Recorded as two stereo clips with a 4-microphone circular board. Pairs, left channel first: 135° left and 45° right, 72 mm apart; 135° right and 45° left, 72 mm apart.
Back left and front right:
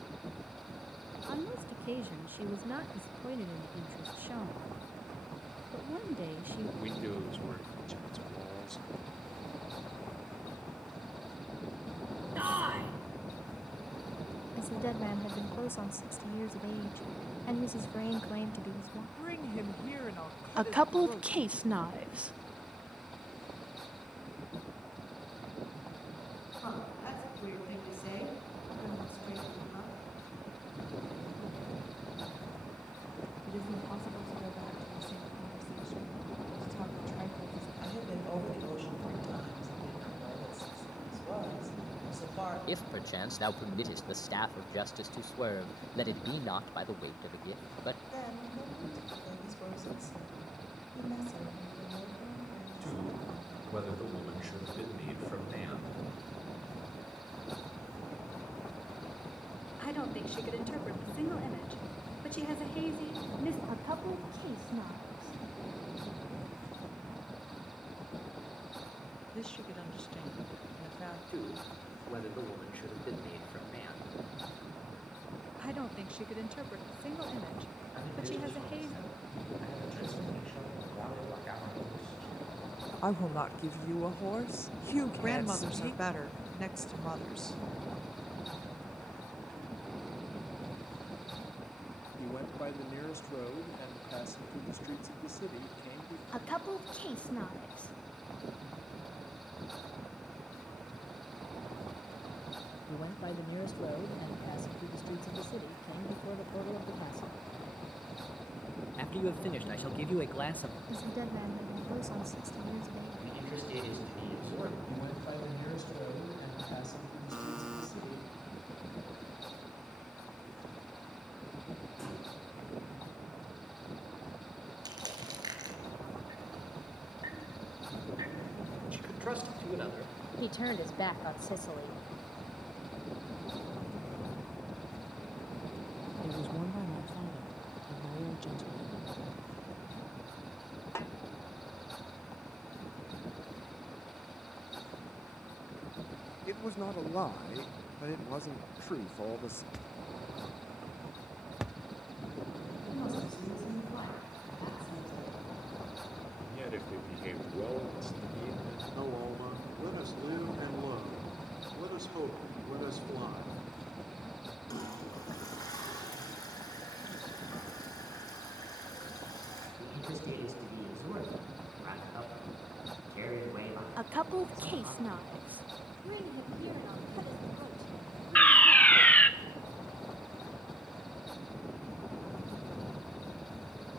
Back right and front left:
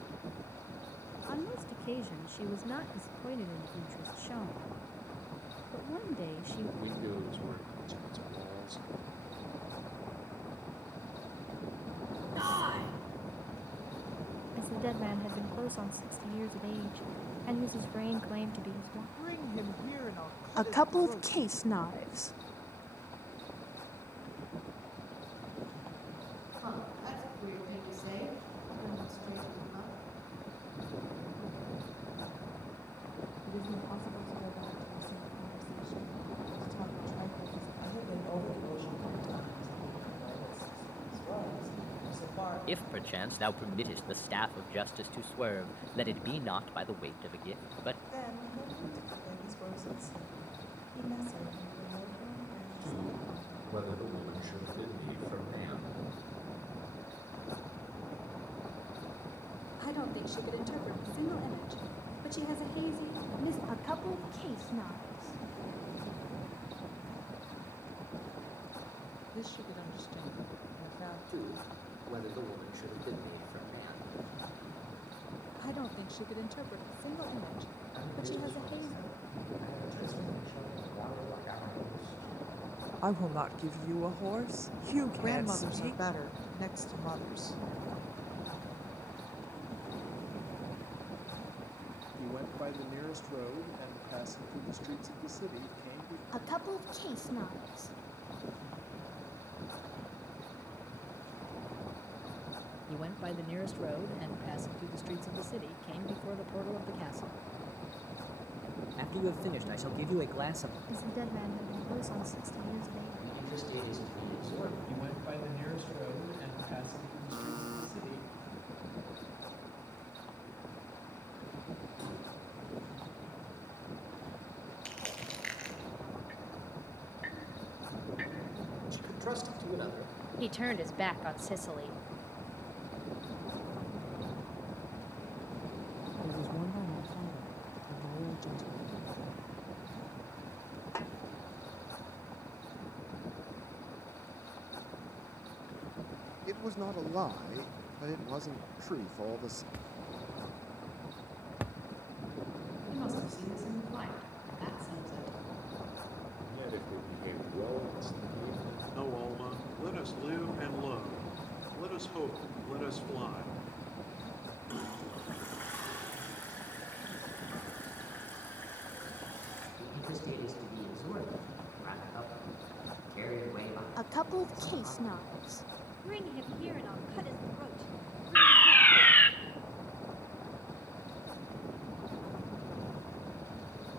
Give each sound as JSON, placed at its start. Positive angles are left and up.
{"t": 1.3, "sound": "a woman speaking", "azimuth_deg": -95, "distance_m": 0.9}
{"t": 6.8, "sound": "a man speaking", "azimuth_deg": 50, "distance_m": 2.0}
{"t": 12.3, "sound": "a shout", "azimuth_deg": 20, "distance_m": 2.5}
{"t": 14.6, "sound": "a woman speaking", "azimuth_deg": 100, "distance_m": 0.8}
{"t": 19.2, "sound": "a woman speaking", "azimuth_deg": -165, "distance_m": 0.9}
{"t": 20.6, "sound": "a woman speaking", "azimuth_deg": -110, "distance_m": 0.6}
{"t": 26.6, "sound": "a woman speaking", "azimuth_deg": 75, "distance_m": 9.5}
{"t": 33.5, "sound": "a woman speaking", "azimuth_deg": -140, "distance_m": 2.0}
{"t": 37.8, "sound": "a woman speaking", "azimuth_deg": -135, "distance_m": 6.5}
{"t": 42.7, "sound": "a man speaking", "azimuth_deg": 160, "distance_m": 0.6}
{"t": 48.1, "sound": "a woman speaking", "azimuth_deg": 175, "distance_m": 4.0}
{"t": 52.8, "sound": "a man speaking", "azimuth_deg": 45, "distance_m": 6.0}
{"t": 59.8, "sound": "a woman speaking", "azimuth_deg": -150, "distance_m": 3.0}
{"t": 63.7, "sound": "a woman speaking", "azimuth_deg": -45, "distance_m": 1.4}
{"t": 69.3, "sound": "a woman speaking", "azimuth_deg": -145, "distance_m": 1.6}
{"t": 71.3, "sound": "a man speaking", "azimuth_deg": 65, "distance_m": 3.5}
{"t": 75.6, "sound": "a woman speaking", "azimuth_deg": -120, "distance_m": 0.7}
{"t": 77.9, "sound": "a man speaking", "azimuth_deg": -145, "distance_m": 8.5}
{"t": 83.0, "sound": "a woman speaking", "azimuth_deg": 90, "distance_m": 0.6}
{"t": 85.2, "sound": "a woman speaking", "azimuth_deg": -140, "distance_m": 1.4}
{"t": 92.2, "sound": "a man speaking", "azimuth_deg": 85, "distance_m": 1.6}
{"t": 96.3, "sound": "a woman speaking", "azimuth_deg": -150, "distance_m": 1.7}
{"t": 102.9, "sound": "a man speaking", "azimuth_deg": 135, "distance_m": 0.7}
{"t": 109.0, "sound": "a man speaking", "azimuth_deg": 75, "distance_m": 1.0}
{"t": 110.9, "sound": "a woman speaking", "azimuth_deg": 0, "distance_m": 2.5}
{"t": 113.2, "sound": "a man speaking", "azimuth_deg": -110, "distance_m": 7.5}
{"t": 114.9, "sound": "a man speaking", "azimuth_deg": 115, "distance_m": 6.0}
{"t": 117.3, "sound": "a buzzer", "azimuth_deg": 35, "distance_m": 1.9}
{"t": 122.0, "sound": "breathing", "azimuth_deg": 50, "distance_m": 6.0}
{"t": 124.8, "sound": "crushing", "azimuth_deg": -60, "distance_m": 4.5}
{"t": 126.3, "sound": "ticking", "azimuth_deg": -30, "distance_m": 8.0}
{"t": 128.9, "sound": "a man speaking", "azimuth_deg": 30, "distance_m": 4.5}
{"t": 130.4, "sound": "a woman speaking", "azimuth_deg": 135, "distance_m": 1.0}
{"t": 136.2, "sound": "a woman speaking", "azimuth_deg": -140, "distance_m": 0.7}
{"t": 140.9, "sound": "a snare drum", "azimuth_deg": 180, "distance_m": 0.5}
{"t": 146.4, "sound": "a man speaking", "azimuth_deg": 85, "distance_m": 0.5}
{"t": 149.7, "sound": "a thud", "azimuth_deg": 30, "distance_m": 0.5}
{"t": 152.9, "sound": "a woman speaking", "azimuth_deg": 130, "distance_m": 7.0}
{"t": 156.4, "sound": "a man speaking", "azimuth_deg": 50, "distance_m": 3.5}
{"t": 158.9, "sound": "a man speaking", "azimuth_deg": -55, "distance_m": 3.5}
{"t": 164.7, "sound": "a toilet flushing", "azimuth_deg": 165, "distance_m": 8.5}
{"t": 169.8, "sound": "a man speaking", "azimuth_deg": -95, "distance_m": 9.0}
{"t": 174.0, "sound": "a woman speaking", "azimuth_deg": -110, "distance_m": 0.6}
{"t": 176.0, "sound": "a woman speaking", "azimuth_deg": -30, "distance_m": 3.0}
{"t": 178.3, "sound": "a fire alarm", "azimuth_deg": -175, "distance_m": 1.4}